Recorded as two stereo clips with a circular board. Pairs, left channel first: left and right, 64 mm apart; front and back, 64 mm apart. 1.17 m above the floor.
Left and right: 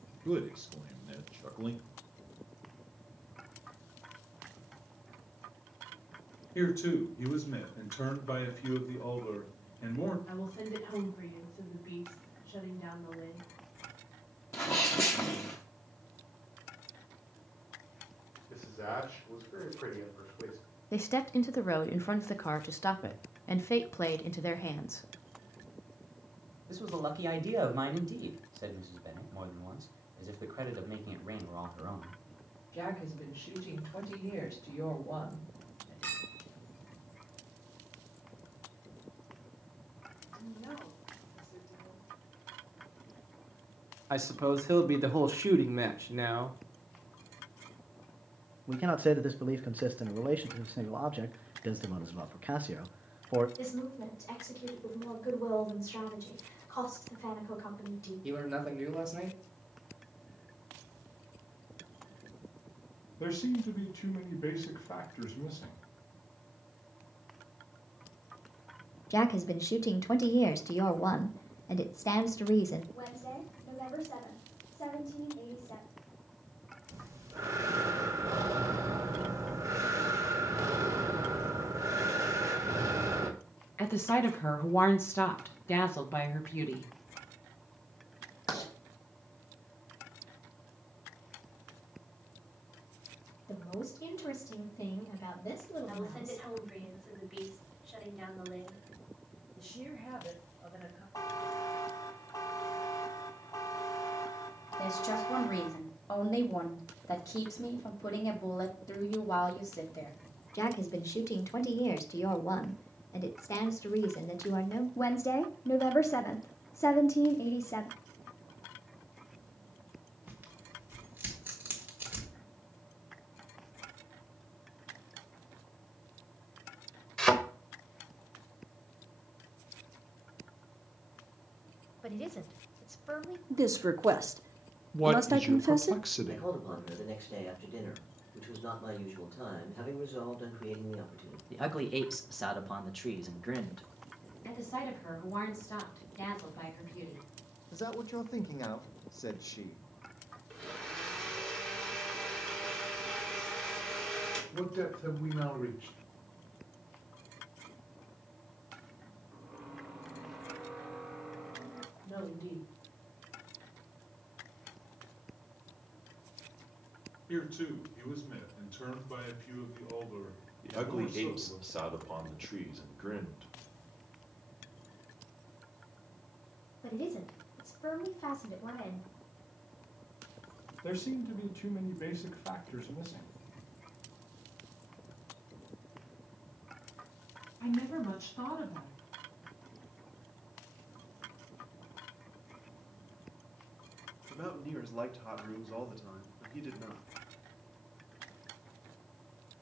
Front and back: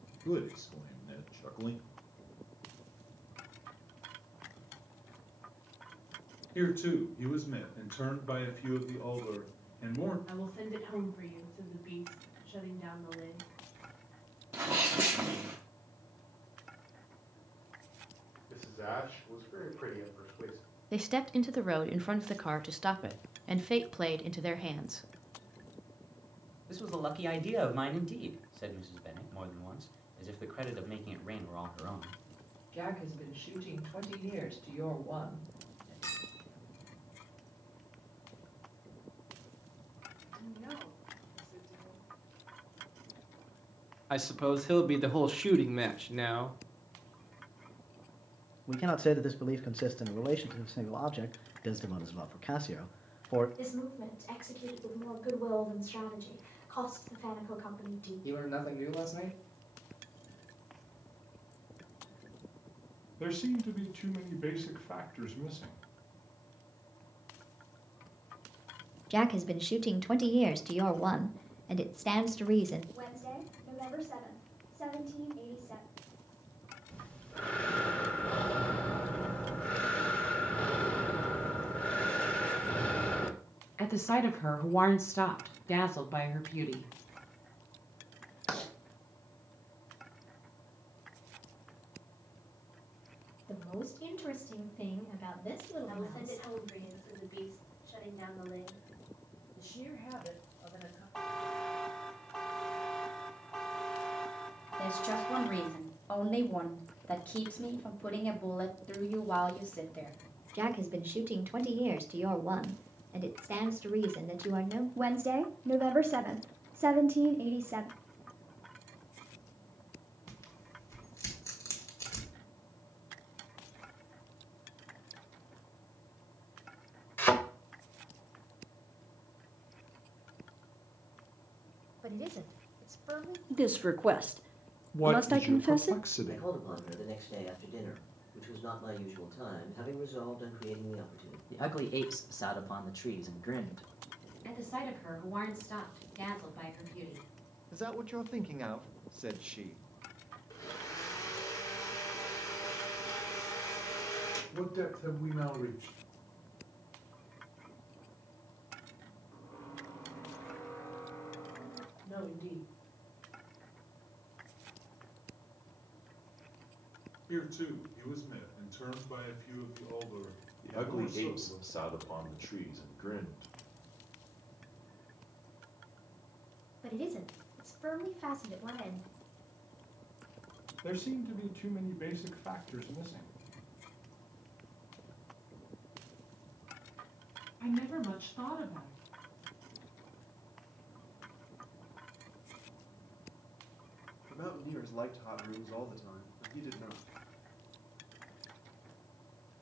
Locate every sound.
0.2 s a man speaking: 20° right, 0.6 m
6.5 s a man speaking: 50° left, 2 m
10.3 s a woman speaking: 60° left, 3 m
14.5 s a sneeze: 130° left, 0.8 m
18.5 s a man speaking: 55° left, 4 m
20.9 s a woman speaking: 105° left, 0.6 m
26.7 s a man speaking: 95° right, 1.4 m
32.7 s a woman speaking: 65° left, 4 m
36.0 s a clink: 30° left, 1.1 m
40.3 s a woman speaking: 80° left, 3 m
44.1 s a man speaking: 100° right, 0.8 m
48.7 s a man speaking: 50° right, 0.7 m
53.6 s a woman speaking: 55° left, 6 m
58.2 s a man speaking: 10° right, 1.9 m
63.2 s a man speaking: 80° left, 2 m
69.1 s a woman speaking: 85° left, 0.8 m
72.9 s a woman speaking: 85° left, 3.5 m
76.9 s breathing: 65° right, 1.3 m
83.8 s a woman speaking: 45° left, 1.1 m
88.5 s writing: 75° left, 1.4 m
93.5 s a woman speaking: 60° left, 3 m
95.9 s a woman speaking: straight ahead, 4 m
99.6 s a woman speaking: 5° left, 2 m
101.1 s a buzzer: 80° left, 0.7 m
104.8 s a woman speaking: 65° left, 2.5 m
110.5 s a woman speaking: 125° left, 1.1 m
115.0 s a woman speaking: 130° left, 0.7 m
120.3 s tearing paper: 30° right, 1.5 m
127.2 s a thud: 20° left, 1.0 m
132.0 s a woman speaking: 175° left, 0.8 m
133.5 s a woman speaking: 115° right, 0.6 m
134.9 s a man speaking: straight ahead, 0.8 m
136.3 s a man speaking: 35° left, 4 m
141.5 s a man speaking: 5° left, 1.4 m
144.4 s a woman speaking: 65° left, 4.5 m
147.7 s a man speaking: 110° left, 0.6 m
150.5 s a blender: 10° left, 2 m
154.5 s a man speaking: 20° left, 4 m
159.3 s a squeak: 5° right, 1.7 m
161.9 s a woman speaking: 55° left, 5.5 m
167.3 s a man speaking: 25° left, 3 m
170.6 s a man speaking: 5° right, 1.9 m
176.8 s a woman speaking: 90° left, 2 m
180.8 s a man speaking: 50° left, 1.9 m
187.6 s a woman speaking: 60° left, 5.5 m
194.3 s a man speaking: 5° left, 1.7 m